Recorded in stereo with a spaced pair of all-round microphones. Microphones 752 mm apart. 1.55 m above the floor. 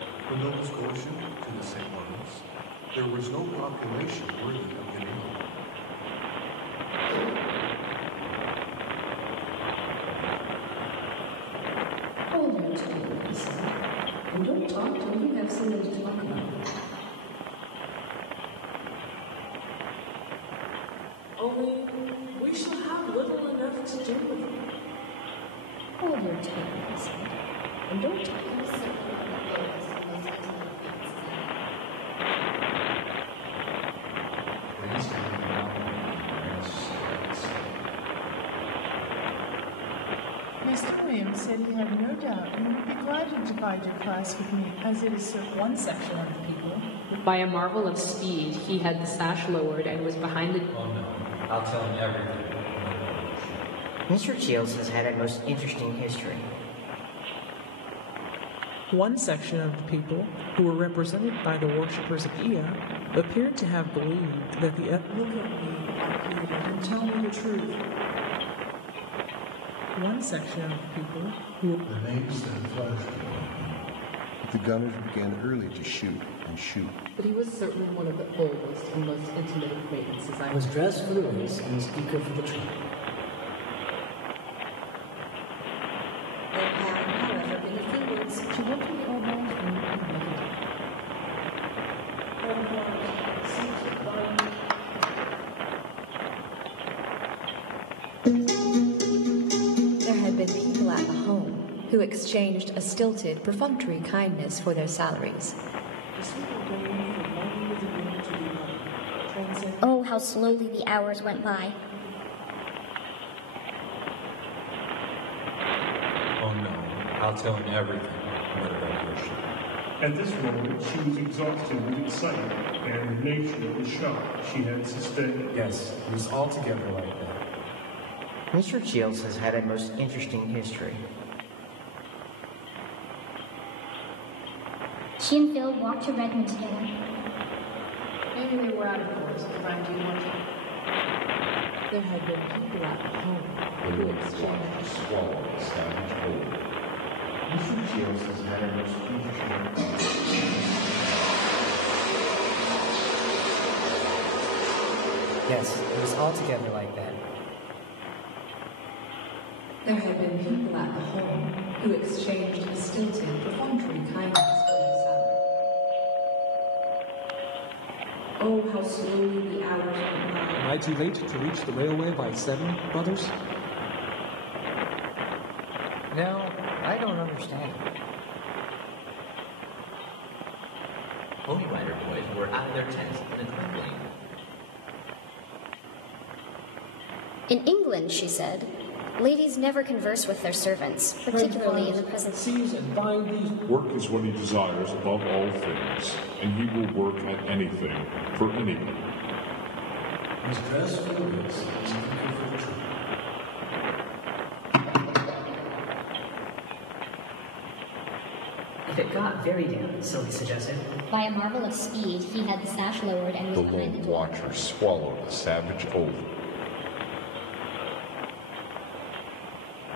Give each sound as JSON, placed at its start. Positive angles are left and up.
{"t": 0.3, "sound": "a man speaking", "side_deg": -55, "distance_m": 1.7}
{"t": 7.1, "sound": "an explosion", "side_deg": 15, "distance_m": 2.0}
{"t": 12.3, "sound": "a woman speaking", "side_deg": -40, "distance_m": 4.0}
{"t": 16.6, "sound": "tapping", "side_deg": 25, "distance_m": 7.0}
{"t": 21.4, "sound": "a woman speaking", "side_deg": 70, "distance_m": 2.5}
{"t": 26.0, "sound": "a woman speaking", "side_deg": 10, "distance_m": 1.5}
{"t": 28.4, "sound": "a woman speaking", "side_deg": 45, "distance_m": 4.0}
{"t": 34.7, "sound": "a man speaking", "side_deg": -15, "distance_m": 4.5}
{"t": 40.6, "sound": "a woman speaking", "side_deg": 40, "distance_m": 0.9}
{"t": 45.5, "sound": "a woman speaking", "side_deg": 45, "distance_m": 1.2}
{"t": 47.2, "sound": "a woman speaking", "side_deg": 0, "distance_m": 1.5}
{"t": 50.7, "sound": "a man speaking", "side_deg": 65, "distance_m": 6.5}
{"t": 54.1, "sound": "a man speaking", "side_deg": 70, "distance_m": 1.2}
{"t": 58.9, "sound": "a woman speaking", "side_deg": 70, "distance_m": 0.7}
{"t": 65.1, "sound": "a woman speaking", "side_deg": -15, "distance_m": 2.0}
{"t": 70.0, "sound": "a woman speaking", "side_deg": -15, "distance_m": 0.9}
{"t": 71.9, "sound": "a man speaking", "side_deg": 5, "distance_m": 6.5}
{"t": 74.4, "sound": "a man speaking", "side_deg": 45, "distance_m": 0.6}
{"t": 77.2, "sound": "a woman speaking", "side_deg": -65, "distance_m": 1.0}
{"t": 80.5, "sound": "a man speaking", "side_deg": -5, "distance_m": 1.4}
{"t": 86.5, "sound": "a woman speaking", "side_deg": 60, "distance_m": 2.5}
{"t": 88.5, "sound": "a woman speaking", "side_deg": -40, "distance_m": 1.4}
{"t": 92.4, "sound": "a man speaking", "side_deg": 35, "distance_m": 6.5}
{"t": 94.4, "sound": "knocking", "side_deg": -30, "distance_m": 0.6}
{"t": 98.3, "sound": "a guitar", "side_deg": 15, "distance_m": 2.5}
{"t": 100.0, "sound": "a woman speaking", "side_deg": -60, "distance_m": 0.7}
{"t": 106.2, "sound": "a woman speaking", "side_deg": -5, "distance_m": 3.0}
{"t": 109.8, "sound": "a woman speaking", "side_deg": 45, "distance_m": 0.5}
{"t": 116.4, "sound": "a man speaking", "side_deg": -75, "distance_m": 1.6}
{"t": 120.0, "sound": "a man speaking", "side_deg": -40, "distance_m": 3.0}
{"t": 125.5, "sound": "a man speaking", "side_deg": -45, "distance_m": 2.0}
{"t": 128.5, "sound": "a man speaking", "side_deg": -60, "distance_m": 0.8}
{"t": 135.2, "sound": "a woman speaking", "side_deg": -50, "distance_m": 1.3}
{"t": 138.3, "sound": "a woman speaking", "side_deg": -35, "distance_m": 3.0}
{"t": 141.9, "sound": "a woman speaking", "side_deg": -75, "distance_m": 0.9}
{"t": 143.8, "sound": "a man speaking", "side_deg": -20, "distance_m": 4.0}
{"t": 147.5, "sound": "a man speaking", "side_deg": -25, "distance_m": 2.5}
{"t": 149.8, "sound": "a toilet flushing", "side_deg": 50, "distance_m": 7.0}
{"t": 155.5, "sound": "a man speaking", "side_deg": -50, "distance_m": 0.7}
{"t": 159.8, "sound": "a woman speaking", "side_deg": -30, "distance_m": 4.5}
{"t": 164.3, "sound": "a doorbell", "side_deg": 20, "distance_m": 2.5}
{"t": 168.4, "sound": "a woman speaking", "side_deg": 25, "distance_m": 5.0}
{"t": 170.6, "sound": "a man speaking", "side_deg": 5, "distance_m": 0.8}
{"t": 176.1, "sound": "a man speaking", "side_deg": 50, "distance_m": 0.8}
{"t": 181.5, "sound": "a man speaking", "side_deg": 80, "distance_m": 1.9}
{"t": 187.5, "sound": "a woman speaking", "side_deg": 50, "distance_m": 0.6}
{"t": 191.3, "sound": "a man speaking", "side_deg": 10, "distance_m": 2.5}
{"t": 193.7, "sound": "a man speaking", "side_deg": -10, "distance_m": 1.3}
{"t": 200.4, "sound": "a man speaking", "side_deg": 30, "distance_m": 4.0}
{"t": 204.7, "sound": "knocking", "side_deg": 20, "distance_m": 1.0}
{"t": 208.9, "sound": "a man speaking", "side_deg": 25, "distance_m": 3.0}
{"t": 211.1, "sound": "a woman speaking", "side_deg": -10, "distance_m": 1.3}
{"t": 213.6, "sound": "a man speaking", "side_deg": 60, "distance_m": 0.9}